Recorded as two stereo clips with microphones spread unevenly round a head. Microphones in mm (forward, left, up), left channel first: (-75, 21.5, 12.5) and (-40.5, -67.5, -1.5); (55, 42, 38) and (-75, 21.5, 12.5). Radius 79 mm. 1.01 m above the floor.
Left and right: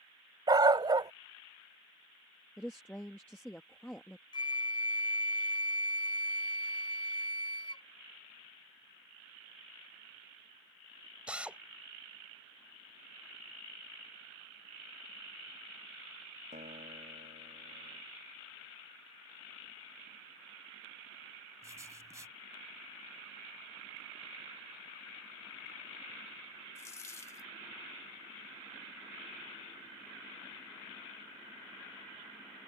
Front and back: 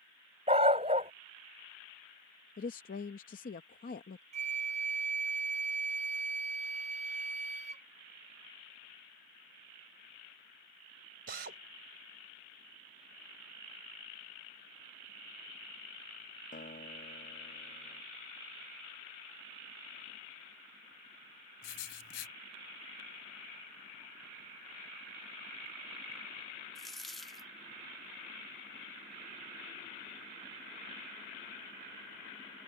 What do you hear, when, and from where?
0.5 s a dog barking: 110° right
2.6 s a woman speaking: 30° left
4.3 s a flute: 155° left
11.3 s a drill: 145° right
16.5 s a guitar: 35° right
21.6 s writing: 5° left
26.8 s a dropped coin: 80° left